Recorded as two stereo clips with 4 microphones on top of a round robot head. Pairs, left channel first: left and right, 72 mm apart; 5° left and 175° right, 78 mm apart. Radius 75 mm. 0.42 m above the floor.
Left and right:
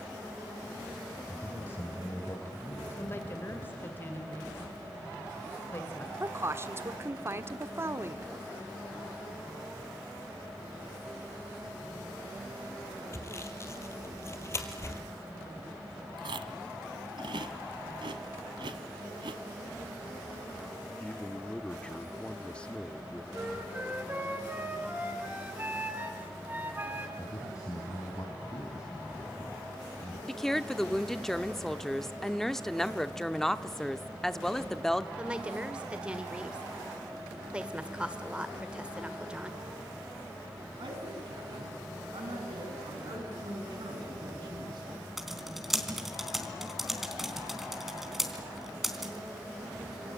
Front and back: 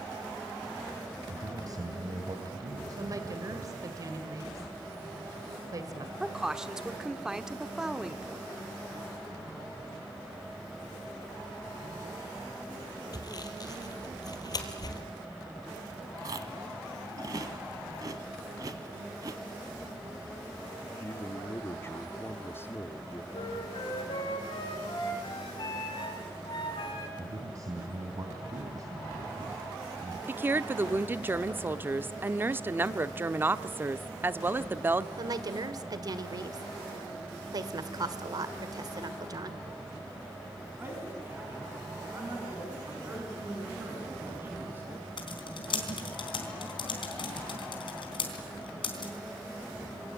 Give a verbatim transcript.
Like the nurse, the precautions were confined to the following. He cared for the wounded German soldiers and nursed a number of German officers, as well as the Belgian. On my dinners at Danny Reeves. Place must cost a lot, protested Uncle John.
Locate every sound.
1.3 s a man speaking: 155° left, 2.5 m
3.0 s a woman speaking: 150° left, 2 m
6.2 s a woman speaking: 100° right, 1.2 m
13.1 s sawing: 40° left, 2.5 m
16.2 s chewing: 120° right, 0.8 m
21.0 s a man speaking: 25° left, 0.8 m
23.3 s a flute: 25° right, 5.5 m
27.2 s a man speaking: 145° left, 3 m
30.3 s a woman speaking: 170° left, 0.9 m
35.2 s a woman speaking: 160° right, 1.7 m
40.8 s a man speaking: 110° right, 6 m
45.2 s typing on a keyboard: straight ahead, 4 m